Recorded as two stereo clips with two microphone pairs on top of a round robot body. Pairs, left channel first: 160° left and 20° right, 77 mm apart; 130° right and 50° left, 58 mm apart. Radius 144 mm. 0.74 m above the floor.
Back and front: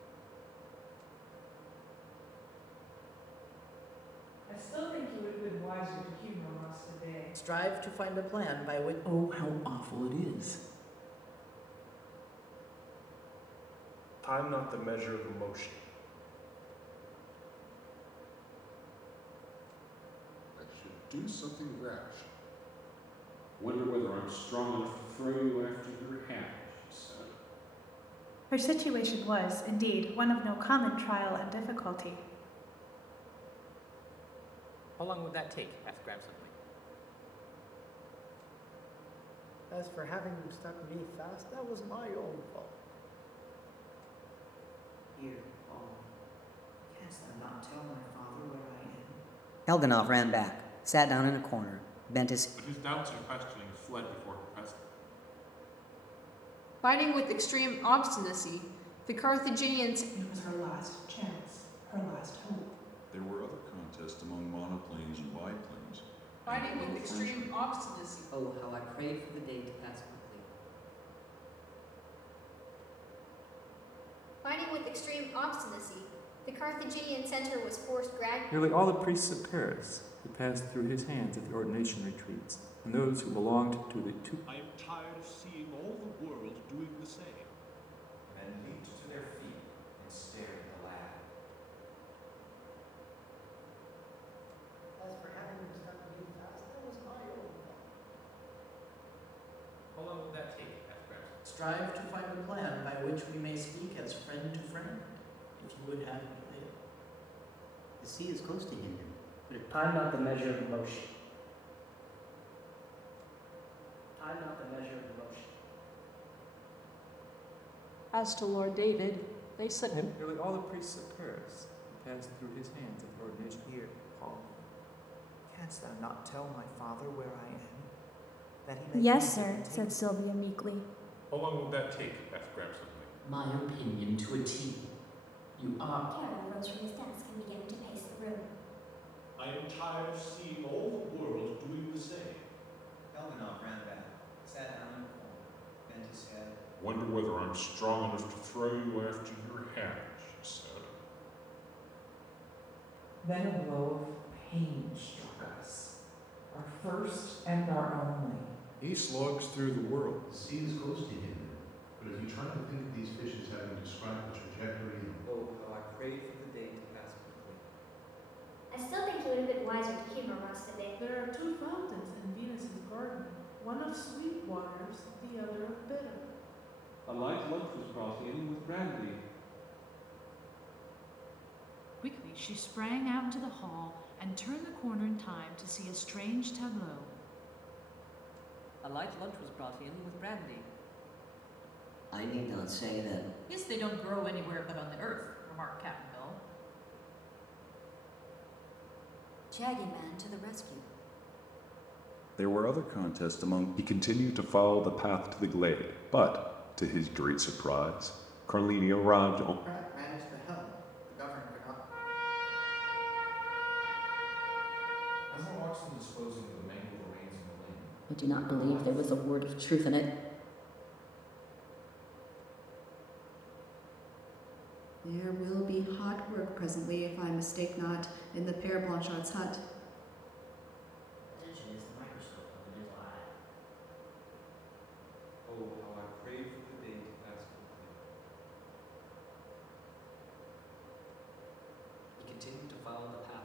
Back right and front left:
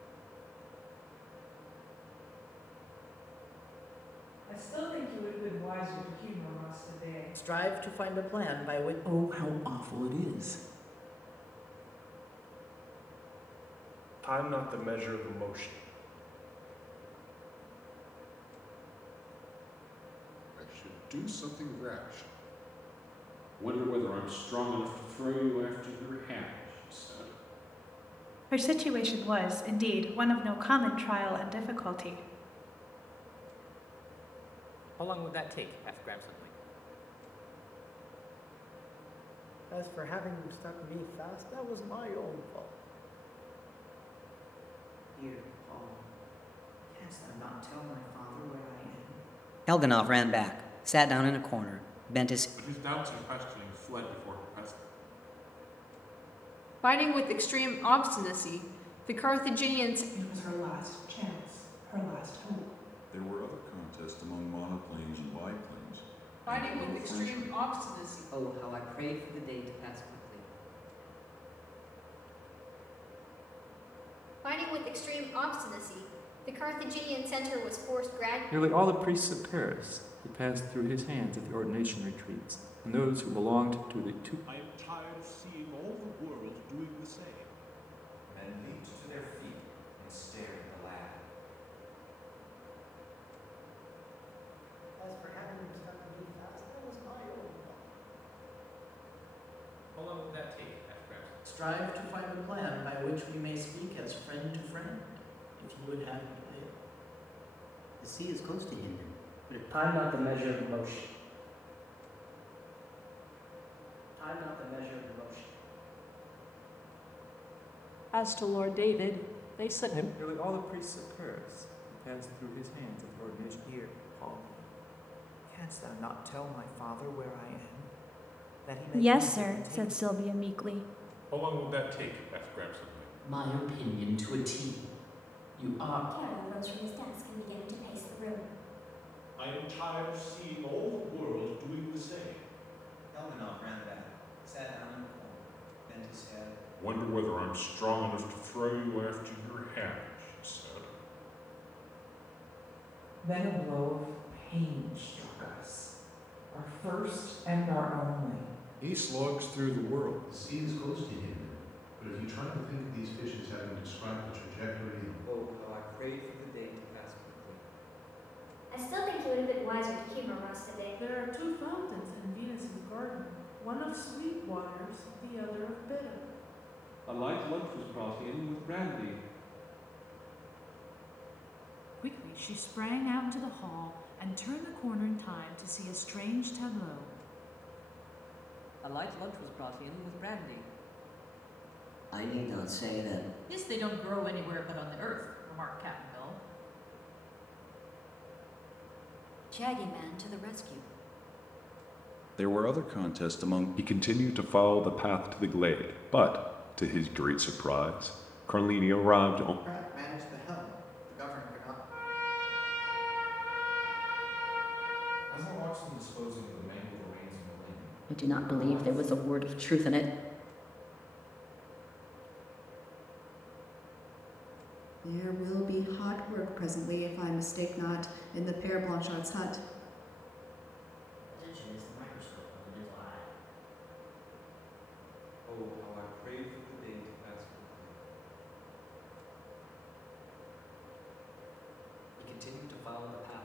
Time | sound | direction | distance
4.5 | a woman speaking | straight behind | 3.5 m
7.3 | a man speaking | 150° right | 1.1 m
9.1 | a woman speaking | 95° left | 1.3 m
14.2 | a man speaking | 120° left | 1.6 m
20.6 | a man speaking | 150° left | 1.8 m
23.6 | a man speaking | 145° left | 1.6 m
28.5 | a woman speaking | 135° left | 1.1 m
35.0 | a man speaking | 150° right | 0.7 m
39.7 | a man speaking | 145° right | 1.0 m
45.2 | a man speaking | 160° left | 3 m
49.7 | a man speaking | 170° left | 0.5 m
52.6 | a man speaking | 90° left | 1.4 m
56.8 | a woman speaking | 170° right | 0.9 m
60.1 | a woman speaking | 110° left | 3 m
63.1 | a man speaking | 150° right | 1.6 m
66.5 | a woman speaking | 110° left | 2.5 m
68.3 | a man speaking | 165° left | 2 m
74.4 | a woman speaking | 120° left | 1.9 m
78.5 | a man speaking | 115° left | 0.8 m
84.5 | a man speaking | 75° left | 1.3 m
88.3 | a man speaking | 175° right | 4.5 m
95.0 | a man speaking | 170° right | 3 m
100.0 | a man speaking | 105° left | 3 m
101.5 | a man speaking | 105° left | 2.5 m
108.0 | a man speaking | 155° right | 1.9 m
109.7 | a man speaking | 95° left | 1.2 m
114.2 | a man speaking | 95° left | 3 m
118.1 | a woman speaking | 160° right | 0.6 m
120.2 | a man speaking | 155° right | 1.4 m
123.7 | a man speaking | 150° right | 0.9 m
128.9 | a woman speaking | 130° left | 0.6 m
131.3 | a man speaking | 110° left | 1.5 m
133.2 | a woman speaking | 145° left | 3 m
136.1 | a woman speaking | 165° right | 3 m
139.4 | a man speaking | 160° left | 4 m
143.1 | a man speaking | 145° left | 4.5 m
146.8 | a man speaking | 170° right | 2 m
153.2 | a woman speaking | 100° left | 3.5 m
158.8 | a man speaking | 100° left | 1.0 m
160.3 | a man speaking | 140° left | 4 m
165.3 | a man speaking | 150° right | 2.5 m
168.7 | a woman speaking | straight behind | 3.5 m
171.0 | a woman speaking | 165° right | 1.9 m
177.1 | a man speaking | 160° left | 1.6 m
182.0 | a woman speaking | 125° right | 1.2 m
188.8 | a man speaking | 140° right | 1.2 m
192.1 | a man speaking | 155° right | 1.9 m
193.5 | a woman speaking | 95° left | 1.6 m
199.5 | a woman speaking | 175° right | 1.3 m
202.4 | a man speaking | 160° left | 0.5 m
203.8 | a man speaking | 170° right | 0.5 m
209.6 | a man speaking | 155° left | 3.5 m
211.9 | a trumpet | 120° left | 3 m
215.3 | a man speaking | straight behind | 4 m
218.1 | a woman speaking | 165° left | 0.8 m
225.0 | a woman speaking | 145° right | 1.7 m
231.3 | a man speaking | 175° left | 4.5 m
235.5 | a man speaking | 165° left | 4.5 m
242.2 | a man speaking | straight behind | 2 m